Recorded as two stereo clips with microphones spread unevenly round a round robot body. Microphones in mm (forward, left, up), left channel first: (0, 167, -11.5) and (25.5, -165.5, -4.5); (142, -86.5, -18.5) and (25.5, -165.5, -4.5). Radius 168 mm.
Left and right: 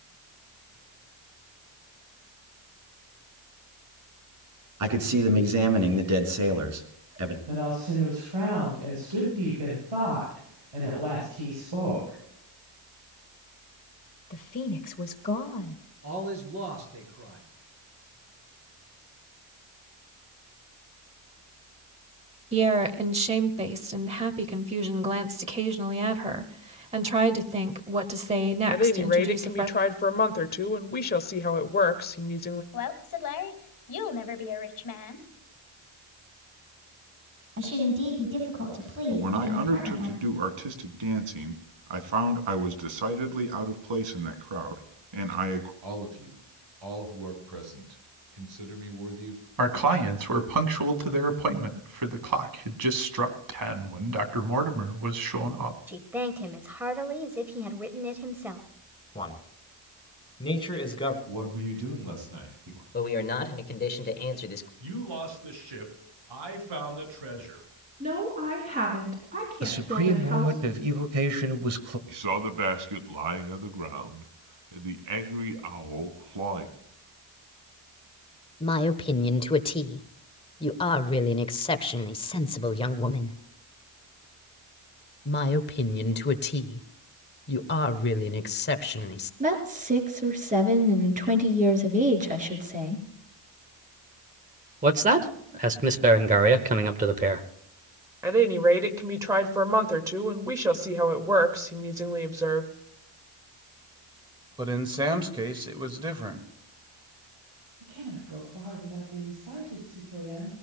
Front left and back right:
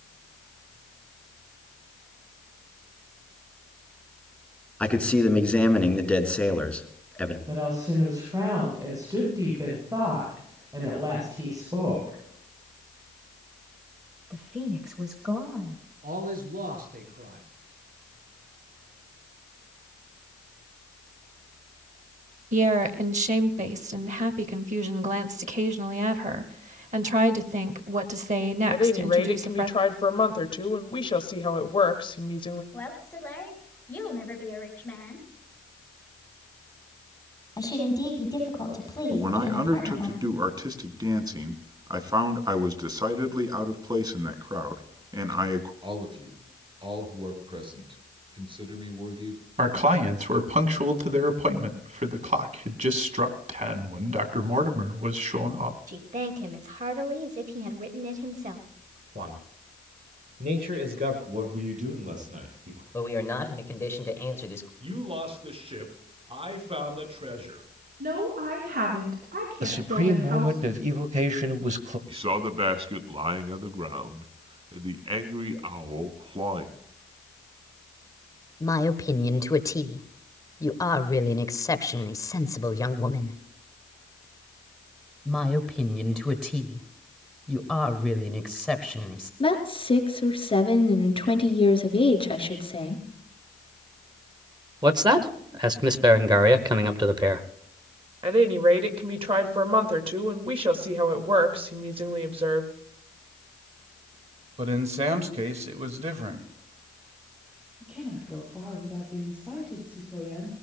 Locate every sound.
4.8 s a man speaking: 45° right, 4 m
7.5 s a woman speaking: 80° right, 9 m
14.3 s a woman speaking: 145° left, 1.4 m
16.0 s a man speaking: 140° right, 6 m
22.5 s a woman speaking: 150° right, 1.2 m
28.7 s a woman speaking: 50° left, 1.0 m
32.7 s a woman speaking: 115° left, 2.0 m
37.6 s a woman speaking: 30° right, 8.5 m
39.1 s a man speaking: 85° right, 3 m
45.8 s a man speaking: 95° right, 6 m
49.6 s a man speaking: 115° right, 3 m
55.9 s a woman speaking: 170° right, 1.7 m
59.1 s a man speaking: 170° left, 2.5 m
61.2 s a man speaking: 115° right, 9.5 m
62.9 s a man speaking: 80° left, 1.5 m
64.8 s a man speaking: 100° right, 5.5 m
68.0 s a woman speaking: 155° right, 4.5 m
69.6 s a man speaking: 120° right, 1.5 m
72.1 s a man speaking: 95° right, 2.5 m
78.6 s a woman speaking: 40° left, 0.9 m
85.2 s a woman speaking: 115° left, 0.9 m
89.4 s a woman speaking: 15° right, 4.5 m
94.8 s a man speaking: 120° right, 1.1 m
98.2 s a woman speaking: 160° right, 1.5 m
104.6 s a man speaking: 155° right, 1.5 m
107.8 s a woman speaking: 65° right, 8.5 m